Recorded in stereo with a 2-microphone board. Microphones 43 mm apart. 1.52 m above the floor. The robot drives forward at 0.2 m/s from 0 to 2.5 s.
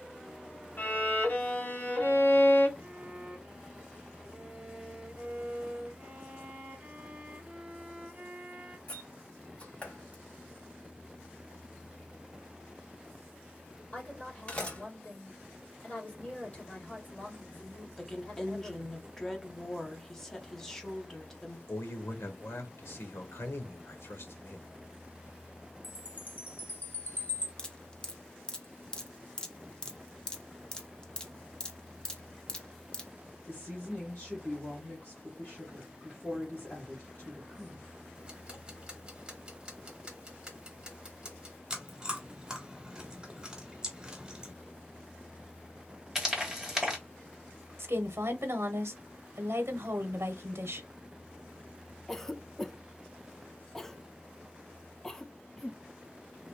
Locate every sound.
0.8 s a violin: 45° left (ahead or behind), 1.5 m; by 2.7 s 50° left (ahead or behind), 1.4 m
2.8 s a violin: 25° right (ahead or behind), 1.4 m
8.9 s a door slam: 30° left (ahead or behind), 1.5 m
13.9 s a woman speaking: 35° left (ahead or behind), 2.5 m
18.0 s a woman speaking: 10° left (ahead or behind), 1.1 m
21.7 s a man speaking: 70° left (ahead or behind), 1.0 m
25.8 s a chime: 40° left (ahead or behind), 0.7 m
27.6 s dripping: 20° left (ahead or behind), 0.6 m
33.5 s a woman speaking: 50° left (ahead or behind), 1.4 m
38.1 s ticking: 20° right (ahead or behind), 1.7 m
41.7 s chewing: 15° right (ahead or behind), 2.5 m
46.1 s frying: 5° right (ahead or behind), 2 m
47.8 s a woman speaking: 75° right (ahead or behind), 0.8 m
52.1 s a cough: 10° left (ahead or behind), 0.5 m